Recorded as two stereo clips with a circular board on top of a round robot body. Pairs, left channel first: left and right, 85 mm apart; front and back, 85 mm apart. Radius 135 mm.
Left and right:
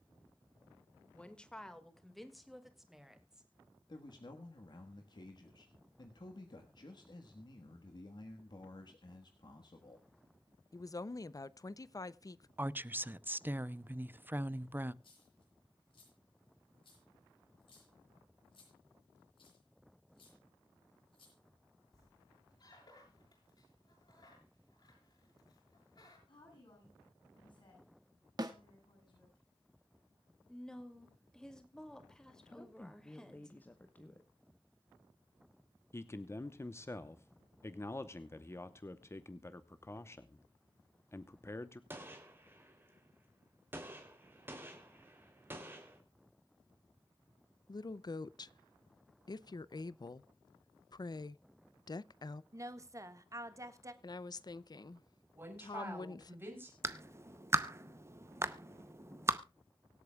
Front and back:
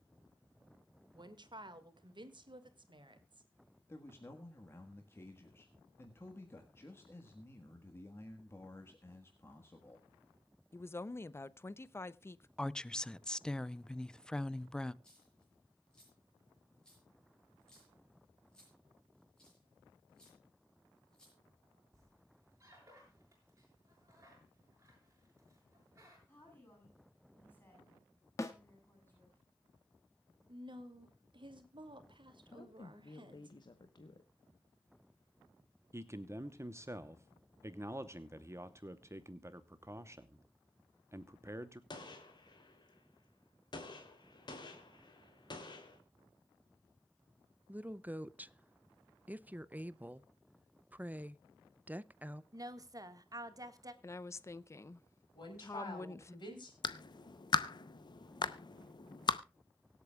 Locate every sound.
1.1 s a woman speaking: 165° left, 1.7 m; by 3.5 s 170° right, 2.5 m
3.9 s a man speaking: 60° left, 1.5 m
10.7 s a woman speaking: 55° left, 0.6 m
12.6 s a woman speaking: 70° right, 0.7 m
15.0 s a dropped coin: 80° left, 6 m
21.9 s a squeak: 125° left, 7 m
26.3 s a woman speaking: 65° left, 8 m
28.4 s a snare drum: 55° right, 1.7 m
30.5 s a woman speaking: 170° left, 2.5 m
32.5 s a woman speaking: 20° left, 1.1 m
35.9 s a man speaking: 135° left, 0.9 m
41.9 s a gunshot: 25° right, 3 m
47.7 s a woman speaking: 110° left, 0.5 m
52.5 s a woman speaking: 140° right, 1.6 m
54.0 s a woman speaking: 55° left, 0.6 m
55.4 s a woman speaking: 25° right, 5.5 m
56.8 s a clap: 35° right, 0.7 m